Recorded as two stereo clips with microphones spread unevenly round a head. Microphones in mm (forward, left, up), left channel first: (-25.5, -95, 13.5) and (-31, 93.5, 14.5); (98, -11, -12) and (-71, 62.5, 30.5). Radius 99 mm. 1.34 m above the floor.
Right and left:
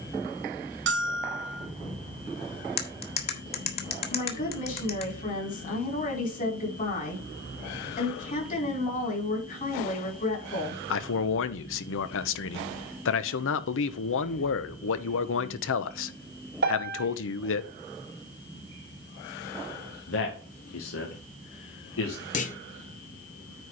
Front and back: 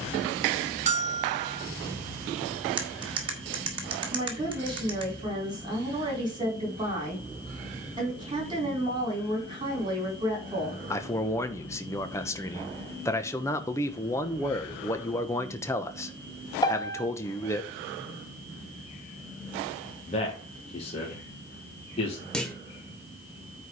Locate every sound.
0.9 s a bell: 110° left, 1.5 m
2.8 s cutlery clinking: 145° right, 1.9 m
4.1 s a woman speaking: 135° right, 4.5 m
10.9 s a man speaking: 100° right, 0.9 m
16.6 s a piano: 45° left, 3.5 m
20.1 s a man speaking: 80° right, 1.7 m
22.3 s a clunk: 120° right, 1.3 m